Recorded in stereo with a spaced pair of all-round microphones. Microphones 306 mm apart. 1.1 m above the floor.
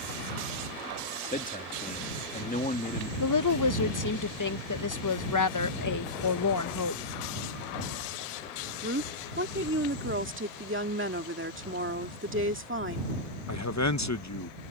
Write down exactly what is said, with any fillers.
bedtime change, and no one made him. The little wizard seemed to think that this was rather a forlorn hope. Ruth, why can't you and the girls take the young men over there tomorrow if the day is fine? I have answered you.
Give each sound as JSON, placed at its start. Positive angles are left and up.
{"t": 1.3, "sound": "a man speaking", "side_deg": 25}
{"t": 3.2, "sound": "a woman speaking", "side_deg": 85}
{"t": 8.8, "sound": "a woman speaking", "side_deg": -40}
{"t": 13.5, "sound": "a man speaking", "side_deg": 60}